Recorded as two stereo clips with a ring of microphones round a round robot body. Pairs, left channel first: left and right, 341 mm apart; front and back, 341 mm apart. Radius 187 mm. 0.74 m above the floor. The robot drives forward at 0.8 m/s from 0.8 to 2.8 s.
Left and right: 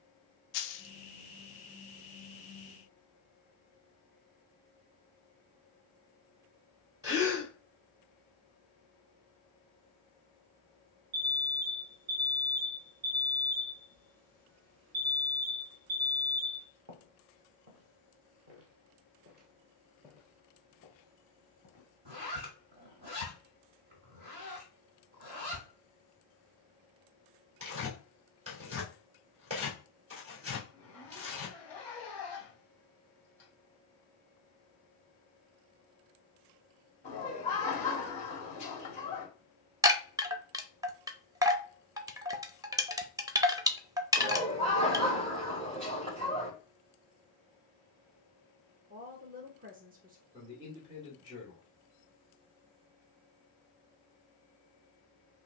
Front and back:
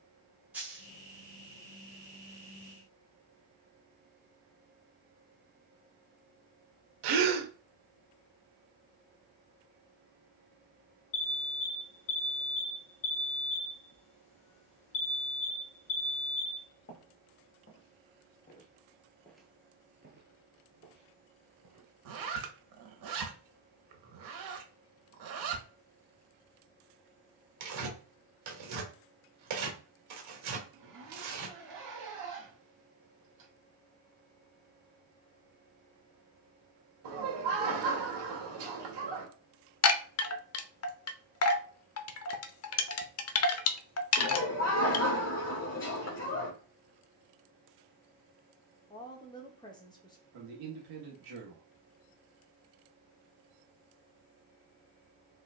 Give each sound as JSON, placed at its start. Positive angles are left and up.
{"t": 0.5, "sound": "a dropped coin", "azimuth_deg": 95, "distance_m": 0.8}
{"t": 7.0, "sound": "a gasp", "azimuth_deg": -170, "distance_m": 0.9}
{"t": 11.1, "sound": "an alarm", "azimuth_deg": -35, "distance_m": 2.0}
{"t": 16.9, "sound": "footsteps", "azimuth_deg": -50, "distance_m": 1.8}
{"t": 22.1, "sound": "a zipper", "azimuth_deg": -155, "distance_m": 1.0}
{"t": 27.6, "sound": "tearing paper", "azimuth_deg": -165, "distance_m": 1.8}
{"t": 30.7, "sound": "a zipper", "azimuth_deg": 175, "distance_m": 2.0}
{"t": 37.0, "sound": "laughter", "azimuth_deg": 165, "distance_m": 2.5}
{"t": 39.8, "sound": "a chime", "azimuth_deg": -15, "distance_m": 0.7}
{"t": 44.2, "sound": "laughter", "azimuth_deg": -55, "distance_m": 2.5}
{"t": 48.9, "sound": "a woman speaking", "azimuth_deg": -65, "distance_m": 0.9}
{"t": 50.3, "sound": "a man speaking", "azimuth_deg": -170, "distance_m": 1.3}